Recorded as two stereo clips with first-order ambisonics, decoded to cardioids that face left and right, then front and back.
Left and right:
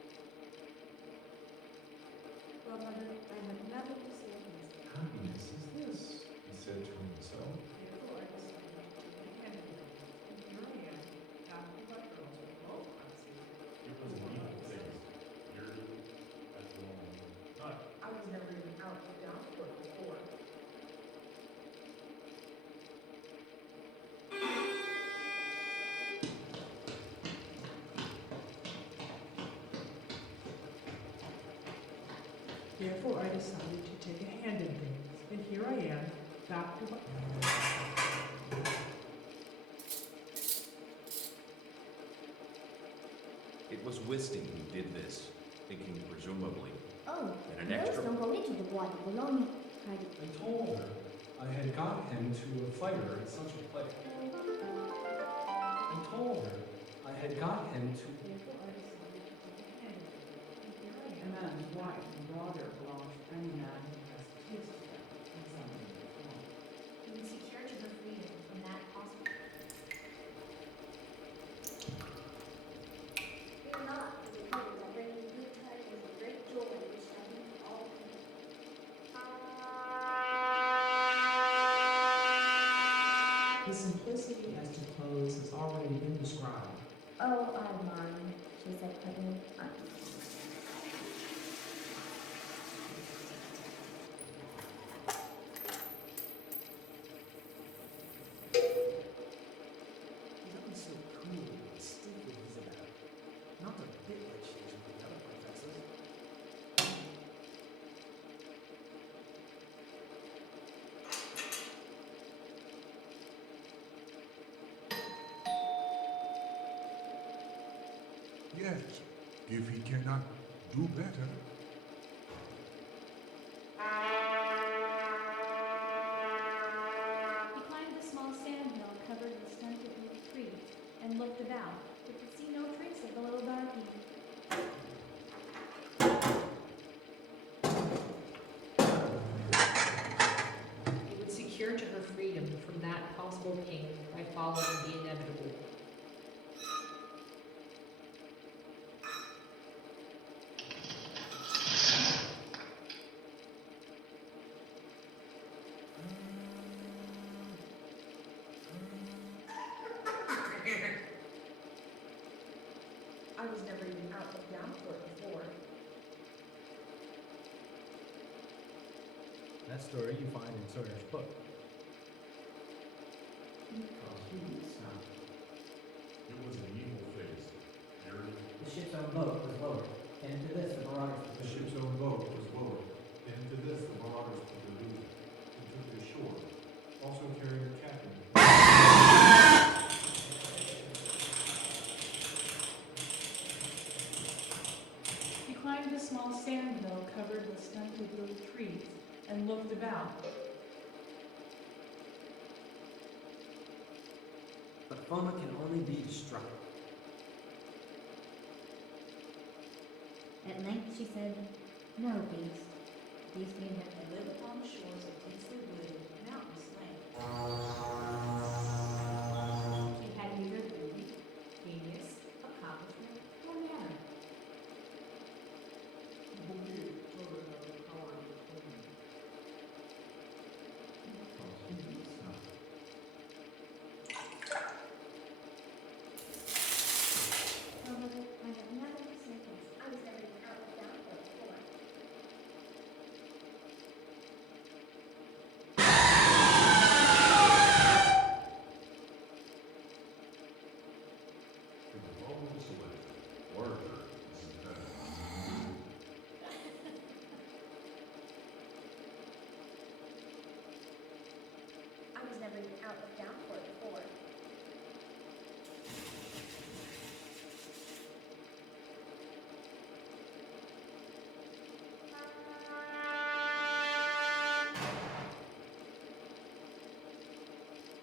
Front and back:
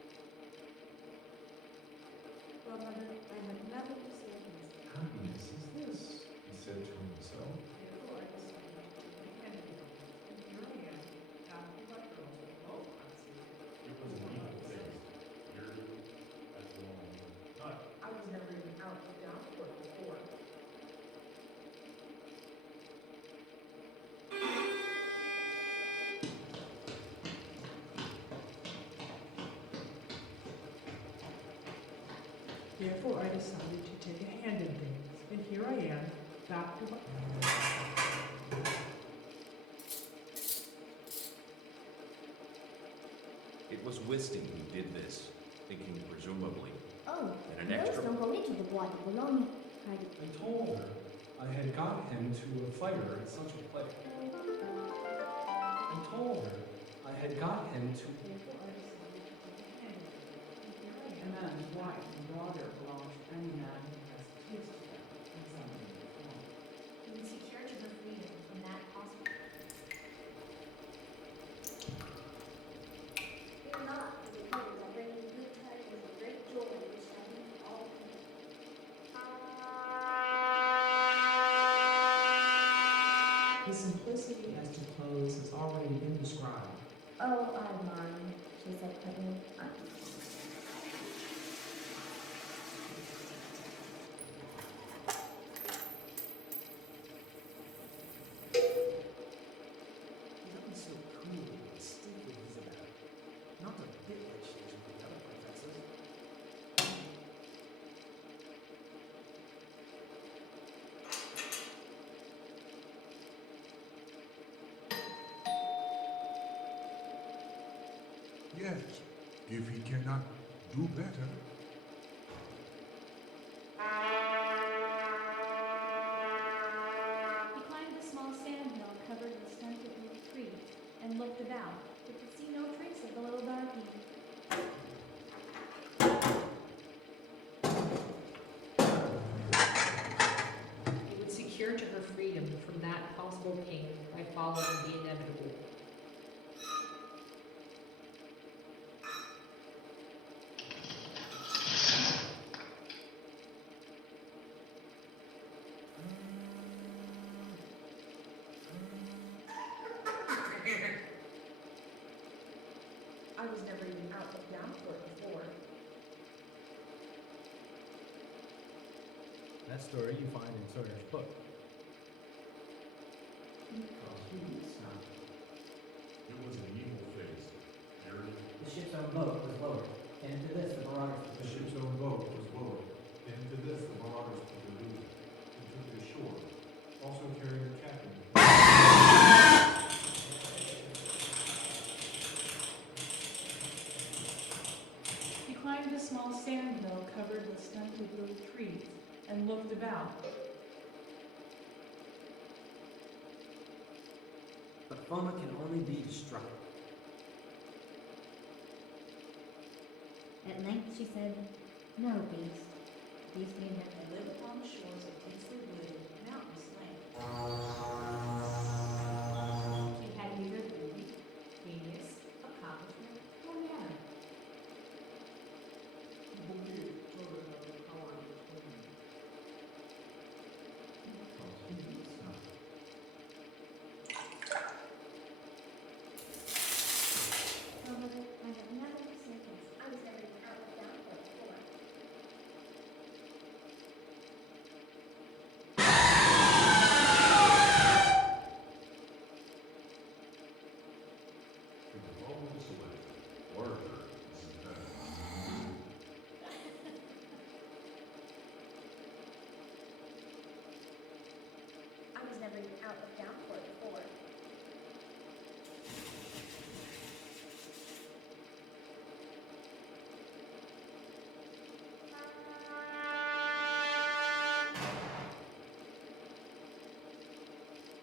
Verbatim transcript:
Well, mother, I have nothing to say against it. Happiness is this, he said to himself. Therefore, I decided to defend it. And here I am, happy like girls with both classes. It was an evil thing. You're at the moment. Not. I was never even out to Downport before. Therefore, I decided to take a hand in things, and here I am, back to what... It was Wisting who did this, thinking presumably oh, that an extra... don't go into the water below me. I told her I had got him to a fighter at such a place. I told her I had got him to... A man's wife and daughter belongs to any man who has kissed them in some way or form. He would secure to her freedom from that possible. Fear not, for the coming of bringing good tidings of great joy which shall meet all people. His simplicity as to clothes has already been described. Oh, I mind, she said quickly. Not a bit like she is with the other professors. Yes, if he cannot do better. He climbed the small sandhill covered with stunted trees and looked about, but could see no trace of the little darky. He would secure to her freedom from that possible pain by following the inevitable. I was never even out of Downport before. That story you find in Sawyer's book. It was an evil face. The ship's own boat was lowered. And to this the marauders The ship's own boat was lowered. And to this the marauders put the loot and took it ashore, also carrying the captain. Climbed a small sandhill covered with stunted little trees and looked about. But Foma can only be destroyed. At length she said, "No, beast. These men have to live upon the shores of densely wooded, mountainous land." She had neither beauty, genius, accomplishment, nor manner. I have nothing to say against. I was never even out of Downport before. To the Roman select, larger is better. I was never even out of Downport before.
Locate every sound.
2.6 s a woman speaking: 65° left, 0.8 m
4.8 s a man speaking: 120° right, 2.5 m
7.8 s a woman speaking: 100° right, 2.0 m
13.8 s a man speaking: 120° right, 3 m
18.0 s a woman speaking: 115° right, 3 m
24.3 s a violin: 165° left, 1.4 m
26.2 s running footsteps: 105° right, 2 m; by 33.7 s 135° right, 7.5 m
32.8 s a woman speaking: 40° left, 0.8 m
37.0 s dishes clattering: 170° left, 2 m
39.8 s cutlery clinking: 75° right, 0.6 m
43.7 s a man speaking: 160° right, 0.7 m
47.1 s a woman speaking: 5° right, 0.7 m
50.2 s a man speaking: 165° left, 1.7 m
54.0 s a ringtone: 35° right, 0.9 m
55.9 s a man speaking: 135° left, 1.7 m
58.2 s a woman speaking: 135° right, 1.0 m
61.2 s a woman speaking: 140° right, 3.5 m
67.0 s a woman speaking: 150° right, 4 m
69.2 s dripping: 40° right, 0.6 m
73.6 s a woman speaking: 120° right, 3.5 m
79.1 s a trumpet: straight ahead, 1.5 m
83.7 s a woman speaking: 155° left, 3.5 m
87.2 s a woman speaking: 115° left, 1.3 m
89.8 s a toilet flushing: 75° left, 0.6 m
94.2 s a dropped coin: 160° left, 0.6 m
98.5 s a cowbell: 95° left, 1.0 m
100.4 s a man speaking: 135° right, 1.2 m
106.8 s a snare drum: 50° right, 0.7 m
111.0 s a rattle: 45° left, 1.0 m
114.9 s a doorbell: 10° right, 0.6 m
118.5 s a man speaking: 90° right, 0.6 m
122.3 s a drawer: 175° right, 3.5 m
123.8 s a trumpet: 165° left, 2 m
127.5 s a woman speaking: 120° left, 0.7 m
134.5 s a door slam: 20° right, 0.9 m
137.6 s a thud: 75° left, 1.1 m
139.1 s dishes clattering: 50° right, 0.6 m
141.1 s a woman speaking: 5° left, 1.1 m
144.5 s a clink: 105° right, 3.5 m
150.6 s tearing paper: 40° right, 1.4 m
155.9 s a phone buzzing: straight behind, 0.7 m
159.5 s laughter: 170° left, 2 m
163.4 s a woman speaking: 175° left, 1.6 m
169.7 s a man speaking: 15° left, 0.5 m
173.7 s a man speaking: 145° right, 3.5 m
176.3 s a man speaking: straight behind, 2 m
178.6 s a man speaking: 170° left, 3.5 m
181.4 s a man speaking: 100° right, 2.5 m
188.3 s a scream: 50° right, 0.6 m
189.7 s a bell: 110° right, 2.5 m
195.5 s a woman speaking: 135° left, 2 m
200.2 s a cowbell: 150° right, 2.5 m
204.9 s a man speaking: 80° left, 0.8 m
210.4 s a woman speaking: 20° right, 0.8 m
213.9 s a woman speaking: 160° right, 3 m
217.1 s a bird: 115° right, 2.5 m
219.9 s a woman speaking: 110° right, 1.4 m
226.3 s a woman speaking: 155° left, 1.5 m
231.0 s a man speaking: 155° left, 2.5 m
234.1 s dripping: 170° left, 0.8 m
236.2 s a crack: 115° right, 2 m
237.8 s a woman speaking: 150° left, 0.8 m
239.8 s a woman speaking: 165° left, 3.5 m
245.8 s a scream: 95° right, 4 m
251.9 s a man speaking: 120° right, 1.2 m
254.7 s snoring: 150° right, 1.8 m
256.4 s a giggle: 105° right, 1.1 m
262.1 s a woman speaking: 25° right, 1.0 m
265.6 s crumpling: 15° right, 1.2 m
272.1 s a trumpet: 155° right, 1.4 m
274.7 s an explosion: 140° right, 2.5 m